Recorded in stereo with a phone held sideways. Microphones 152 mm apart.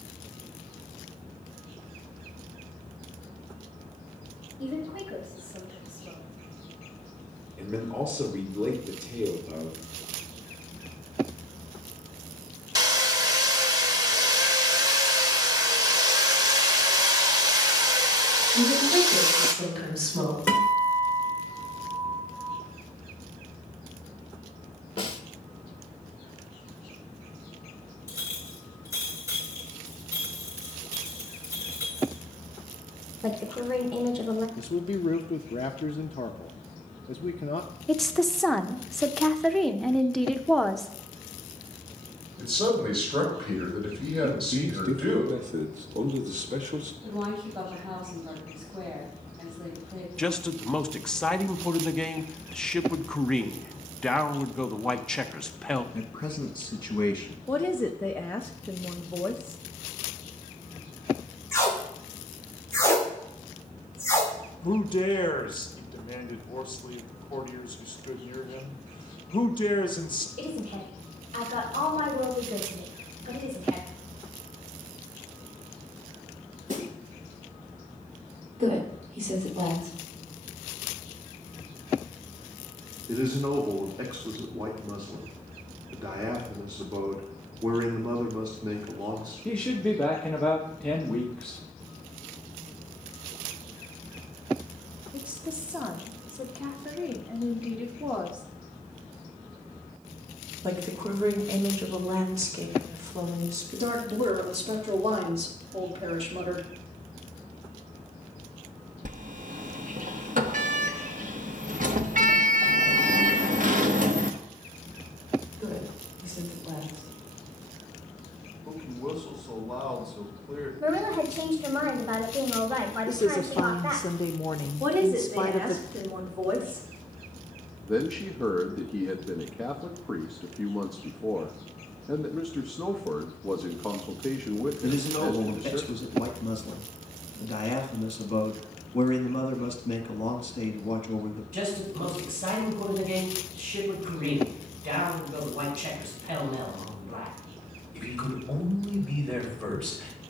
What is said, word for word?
Even Quakers is sometimes slow. And then also relate the tale of Even Quakers is sometimes small. Like the quivering image of a le- This will be roofed with rafters and tarpaulin, as we cannot... It's the sun, said Catherine, and indeed it was. It suddenly struck Peter that if he hadn't seen her do it... methods under the specials... Then why keep up a house in Berkeley Square, as Lady Clayton? Just at the most exciting point of the game, the ship would careen. Down would go the white checkers pelt. In present situation... What is it, they asked in one voice. Who dares, he demanded hoarsely of the courtiers who stood near him. Who dares ins- It isn't heavy. I've got all my worldly goods in it, but it isn't heavy. Good, he says at last. It is an oval of exquisite white muslin, a diaphanous abode wherein the mother must make a long... He should be back in about ten weeks. The sun, said Catherine, and indeed it was. Like the quivering image of a landscape flowing in spirit. Dark blur of the spectral lines, old Parrish muttered. Good, he said at last. Who can whistle so loud, so clear? Marilla had changed her mind about it being all right by the this time she got back. This is a fine Sunday morning. What is it, they asked the... in one voice. Then she heard that he had been a Catholic priest a few months before, and that Mister Snowford was in consultation with him. It is an oval of exquisite white muslin, a diaphanous abode, wherein the mother must make a long stay to watch over the... Just at the most exciting point of the game, the ship would careen. Down would go the white checkers pell-mell among black. If he could only be there first,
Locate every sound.
4.6 s a woman speaking: 30° right (ahead or behind), 5.5 m; by 6.3 s 25° right (ahead or behind), 6 m
7.6 s a man speaking: 15° right (ahead or behind), 3.5 m
12.8 s hammering: 25° right (ahead or behind), 0.7 m
18.5 s a woman speaking: 40° right (ahead or behind), 5 m
20.5 s a guitar: 15° left (ahead or behind), 4 m
25.0 s a snare drum: 40° left (ahead or behind), 0.9 m
28.1 s a clink: 20° right (ahead or behind), 6.5 m
33.2 s a woman speaking: 5° right (ahead or behind), 1.0 m
34.6 s a man speaking: 45° left (ahead or behind), 0.6 m
37.9 s a woman speaking: centre (ahead or behind), 0.7 m
42.4 s a man speaking: 40° right (ahead or behind), 4.5 m
44.2 s a man speaking: 60° right (ahead or behind), 1.1 m
47.0 s a woman speaking: 35° right (ahead or behind), 6.5 m
50.2 s a man speaking: 5° left (ahead or behind), 0.8 m
55.9 s a man speaking: 20° left (ahead or behind), 1.1 m
57.5 s a woman speaking: 15° left (ahead or behind), 0.6 m
61.5 s tape being pulled: 20° left (ahead or behind), 2.5 m
64.6 s a man speaking: 35° left (ahead or behind), 1.3 m
70.4 s a woman speaking: 85° right, 4.5 m
76.7 s a snare drum: 70° right (ahead or behind), 3 m
78.6 s a woman speaking: 70° right (ahead or behind), 3 m
83.1 s a man speaking: 30° right (ahead or behind), 1.3 m
89.5 s a man speaking: 10° left (ahead or behind), 1.3 m
95.1 s a woman speaking: 10° right (ahead or behind), 1.6 m
100.6 s a woman speaking: 25° right (ahead or behind), 2 m
103.7 s a woman speaking: 45° right (ahead or behind), 2.5 m
109.0 s a sliding door: 70° right (ahead or behind), 0.8 m
115.6 s a woman speaking: 15° right (ahead or behind), 3.5 m
118.7 s a man speaking: centre (ahead or behind), 2.5 m
120.8 s a woman speaking: 25° right (ahead or behind), 1.9 m
123.1 s a woman speaking: 30° left (ahead or behind), 0.6 m
124.8 s a woman speaking: 15° right (ahead or behind), 2.5 m
127.9 s a man speaking: centre (ahead or behind), 0.8 m
134.8 s a man speaking: 40° left (ahead or behind), 1.8 m
141.5 s a man speaking: 85° right, 5.5 m
147.9 s a man speaking: 5° left (ahead or behind), 4.5 m